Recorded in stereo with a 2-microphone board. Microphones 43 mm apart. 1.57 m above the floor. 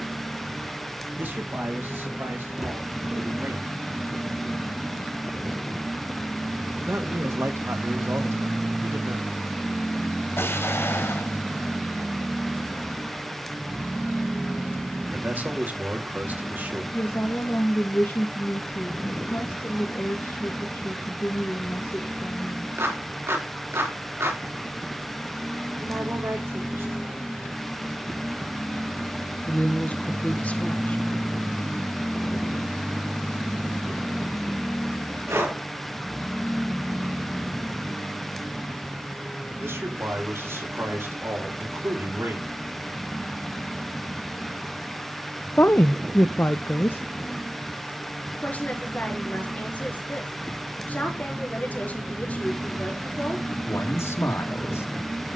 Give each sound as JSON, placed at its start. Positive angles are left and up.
{"t": 1.2, "sound": "a man speaking", "side_deg": -50, "distance_m": 1.9}
{"t": 2.6, "sound": "a thud", "side_deg": -5, "distance_m": 1.5}
{"t": 6.8, "sound": "a man speaking", "side_deg": -75, "distance_m": 1.5}
{"t": 10.4, "sound": "an explosion", "side_deg": 65, "distance_m": 3.0}
{"t": 15.1, "sound": "a man speaking", "side_deg": -45, "distance_m": 3.0}
{"t": 16.9, "sound": "a woman speaking", "side_deg": 60, "distance_m": 2.0}
{"t": 22.8, "sound": "a clap", "side_deg": -75, "distance_m": 3.0}
{"t": 25.8, "sound": "a woman speaking", "side_deg": -80, "distance_m": 4.0}
{"t": 29.5, "sound": "a woman speaking", "side_deg": 35, "distance_m": 2.5}
{"t": 35.3, "sound": "breathing", "side_deg": -80, "distance_m": 6.5}
{"t": 39.6, "sound": "a man speaking", "side_deg": -70, "distance_m": 5.5}
{"t": 45.6, "sound": "a woman speaking", "side_deg": 50, "distance_m": 0.5}
{"t": 48.3, "sound": "a woman speaking", "side_deg": 35, "distance_m": 4.5}
{"t": 53.6, "sound": "a man speaking", "side_deg": 80, "distance_m": 2.0}